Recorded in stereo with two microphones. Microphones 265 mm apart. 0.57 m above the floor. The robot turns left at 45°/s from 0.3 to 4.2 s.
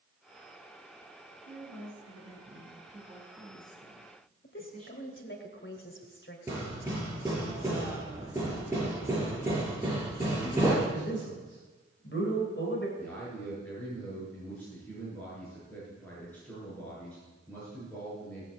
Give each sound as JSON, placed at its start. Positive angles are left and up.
{"t": 1.5, "sound": "a woman speaking", "azimuth_deg": -85, "distance_m": 5.0}
{"t": 4.4, "sound": "a woman speaking", "side_deg": 45, "distance_m": 2.5}
{"t": 6.5, "sound": "hammering", "side_deg": -10, "distance_m": 6.0}
{"t": 10.9, "sound": "a man speaking", "side_deg": 45, "distance_m": 3.0}
{"t": 13.0, "sound": "a man speaking", "side_deg": 5, "distance_m": 7.0}